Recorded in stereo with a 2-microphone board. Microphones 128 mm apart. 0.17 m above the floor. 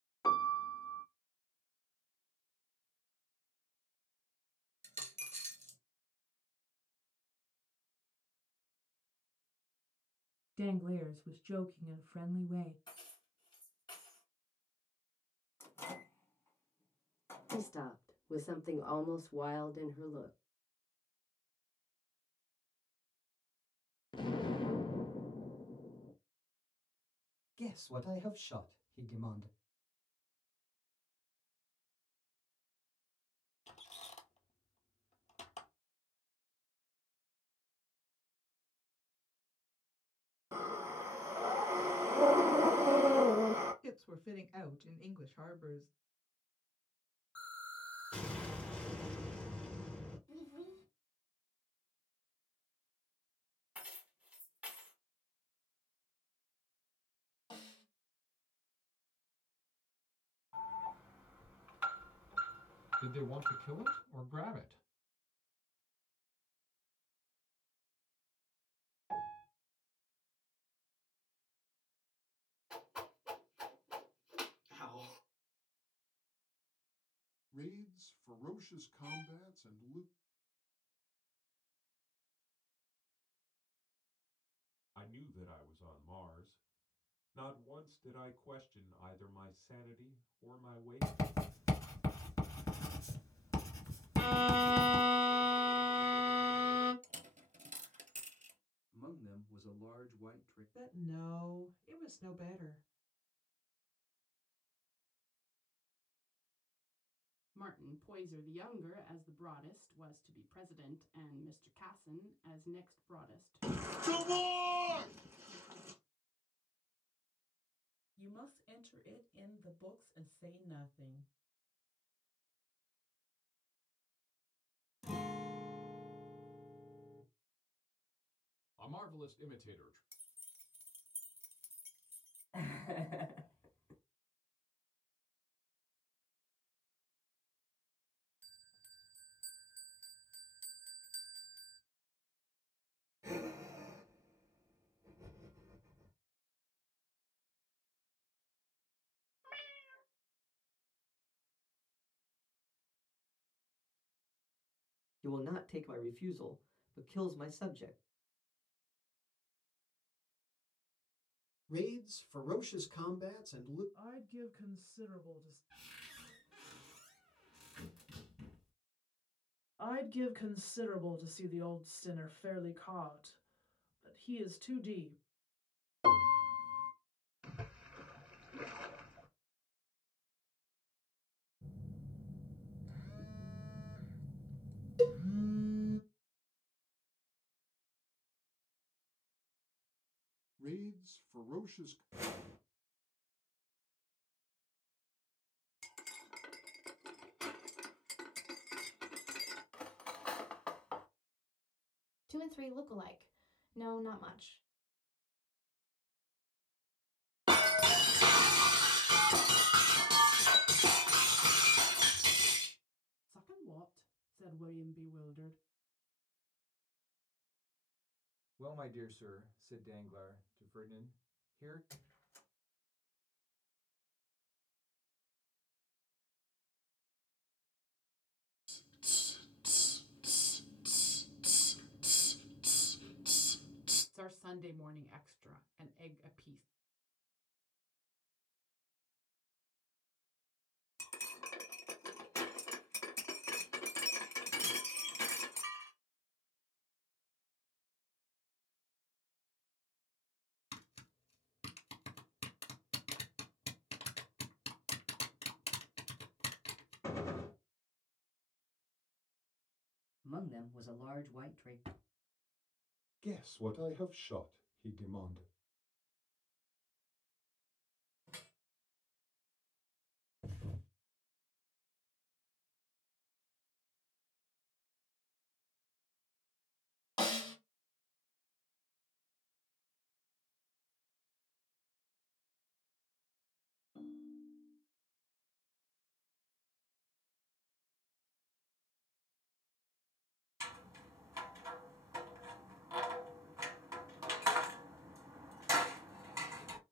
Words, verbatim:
Danglars was joking in a friendly way. He stopped, with something almost wild in her look. Guess what I have shot, he demanded. Ships were fitting out in English harbours. Did they want to kill it or grab it? Ow. Raids, ferocious combats, and loot. I knew that I was on Mars. Not once did I question either my sanity or my weight. Among them was a large white tree. But no, it was no better. Martin Poyser the Younger as the broadest was to be president, and Mister Casson as next broadest. Come on! You must enter it in the books and say nothing. A marvelous imitator. He will not take my refusal, but kills my subject. Raids, ferocious combats, and loot. I'd give considerable dis- I'd give considerable to see the old sinner fairly caught, but he is too deep. Raids, ferocious... Two and three look alike. No, not much. Second what? Said William, bewildered. Well, my dear sir, said Danglars to Ferdinand, here... It's our Sunday morning extra, an egg apiece. Among them was a large white tree. Guess what I have shot, he demanded.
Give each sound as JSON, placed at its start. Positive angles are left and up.
{"t": 0.2, "sound": "a piano", "side_deg": 25, "distance_m": 1.1}
{"t": 4.8, "sound": "a dropped coin", "side_deg": -65, "distance_m": 0.6}
{"t": 10.6, "sound": "a woman speaking", "side_deg": -20, "distance_m": 2.0}
{"t": 12.9, "sound": "keys jangling", "side_deg": 40, "distance_m": 1.4}
{"t": 15.6, "sound": "a microwave", "side_deg": 20, "distance_m": 1.1}
{"t": 17.5, "sound": "a woman speaking", "side_deg": 25, "distance_m": 1.0}
{"t": 24.1, "sound": "an explosion", "side_deg": 40, "distance_m": 0.5}
{"t": 27.6, "sound": "a man speaking", "side_deg": 25, "distance_m": 1.9}
{"t": 33.7, "sound": "a squeak", "side_deg": 65, "distance_m": 0.8}
{"t": 40.5, "sound": "breathing", "side_deg": -25, "distance_m": 1.1}
{"t": 43.8, "sound": "a woman speaking", "side_deg": 5, "distance_m": 1.2}
{"t": 47.4, "sound": "an explosion", "side_deg": 10, "distance_m": 2.0}
{"t": 50.3, "sound": "a child speaking", "side_deg": 30, "distance_m": 1.5}
{"t": 53.8, "sound": "keys jangling", "side_deg": -10, "distance_m": 1.0}
{"t": 57.5, "sound": "a snare drum", "side_deg": 40, "distance_m": 1.1}
{"t": 60.5, "sound": "an alarm", "side_deg": -10, "distance_m": 2.5}
{"t": 63.0, "sound": "a man speaking", "side_deg": 5, "distance_m": 1.2}
{"t": 69.1, "sound": "a piano", "side_deg": -5, "distance_m": 0.9}
{"t": 72.7, "sound": "a whoosh", "side_deg": -5, "distance_m": 0.8}
{"t": 77.5, "sound": "a man speaking", "side_deg": 25, "distance_m": 1.1}
{"t": 79.0, "sound": "a violin", "side_deg": -15, "distance_m": 0.5}
{"t": 85.0, "sound": "a man speaking", "side_deg": 30, "distance_m": 1.8}
{"t": 91.0, "sound": "writing", "side_deg": 25, "distance_m": 1.9}
{"t": 94.2, "sound": "a violin", "side_deg": -20, "distance_m": 1.0}
{"t": 97.0, "sound": "a dropped coin", "side_deg": -80, "distance_m": 0.5}
{"t": 98.9, "sound": "a man speaking", "side_deg": 20, "distance_m": 1.4}
{"t": 100.7, "sound": "a woman speaking", "side_deg": 15, "distance_m": 2.0}
{"t": 107.5, "sound": "a woman speaking", "side_deg": 15, "distance_m": 2.0}
{"t": 113.6, "sound": "a shout", "side_deg": -20, "distance_m": 1.1}
{"t": 118.2, "sound": "a woman speaking", "side_deg": 15, "distance_m": 2.0}
{"t": 125.0, "sound": "a guitar", "side_deg": 0, "distance_m": 0.8}
{"t": 128.8, "sound": "a man speaking", "side_deg": 30, "distance_m": 1.8}
{"t": 130.1, "sound": "keys jangling", "side_deg": -20, "distance_m": 1.1}
{"t": 132.5, "sound": "laughter", "side_deg": 20, "distance_m": 1.4}
{"t": 138.4, "sound": "a bell", "side_deg": -20, "distance_m": 1.4}
{"t": 143.2, "sound": "breathing", "side_deg": -25, "distance_m": 0.7}
{"t": 149.4, "sound": "a cat meowing", "side_deg": -10, "distance_m": 0.7}
{"t": 155.2, "sound": "a man speaking", "side_deg": 5, "distance_m": 1.2}
{"t": 161.7, "sound": "a man speaking", "side_deg": 35, "distance_m": 1.5}
{"t": 163.9, "sound": "a woman speaking", "side_deg": -20, "distance_m": 1.8}
{"t": 165.7, "sound": "a cupboard door", "side_deg": 0, "distance_m": 1.8}
{"t": 169.8, "sound": "a woman speaking", "side_deg": 15, "distance_m": 1.2}
{"t": 176.0, "sound": "a piano", "side_deg": -45, "distance_m": 0.6}
{"t": 177.4, "sound": "a splash", "side_deg": -10, "distance_m": 1.0}
{"t": 181.6, "sound": "a phone buzzing", "side_deg": -15, "distance_m": 1.4}
{"t": 185.0, "sound": "a cowbell", "side_deg": -35, "distance_m": 1.0}
{"t": 190.6, "sound": "a man speaking", "side_deg": -20, "distance_m": 1.2}
{"t": 192.1, "sound": "a whoosh", "side_deg": -25, "distance_m": 0.9}
{"t": 195.8, "sound": "cutlery clinking", "side_deg": 0, "distance_m": 0.7}
{"t": 199.7, "sound": "cutlery clinking", "side_deg": 10, "distance_m": 0.6}
{"t": 202.3, "sound": "a woman speaking", "side_deg": 40, "distance_m": 1.4}
{"t": 207.5, "sound": "breaking glass", "side_deg": -40, "distance_m": 0.6}
{"t": 213.3, "sound": "a woman speaking", "side_deg": 15, "distance_m": 2.0}
{"t": 218.6, "sound": "a man speaking", "side_deg": -25, "distance_m": 1.5}
{"t": 221.9, "sound": "a squeak", "side_deg": 20, "distance_m": 1.5}
{"t": 228.7, "sound": "a hiss", "side_deg": 40, "distance_m": 1.6}
{"t": 234.1, "sound": "a woman speaking", "side_deg": -5, "distance_m": 1.2}
{"t": 241.0, "sound": "cutlery clinking", "side_deg": 25, "distance_m": 0.9}
{"t": 244.6, "sound": "dishes clattering", "side_deg": -25, "distance_m": 0.9}
{"t": 250.7, "sound": "tapping", "side_deg": 55, "distance_m": 1.1}
{"t": 257.0, "sound": "a gunshot", "side_deg": 25, "distance_m": 1.0}
{"t": 260.2, "sound": "a man speaking", "side_deg": 15, "distance_m": 1.5}
{"t": 261.9, "sound": "a drawer", "side_deg": -50, "distance_m": 0.7}
{"t": 263.2, "sound": "a man speaking", "side_deg": 10, "distance_m": 1.8}
{"t": 268.3, "sound": "dripping", "side_deg": -20, "distance_m": 1.3}
{"t": 270.4, "sound": "a thud", "side_deg": -20, "distance_m": 1.2}
{"t": 277.2, "sound": "a snare drum", "side_deg": 40, "distance_m": 1.4}
{"t": 283.9, "sound": "a ringtone", "side_deg": 45, "distance_m": 1.4}
{"t": 290.6, "sound": "scissors", "side_deg": -25, "distance_m": 1.0}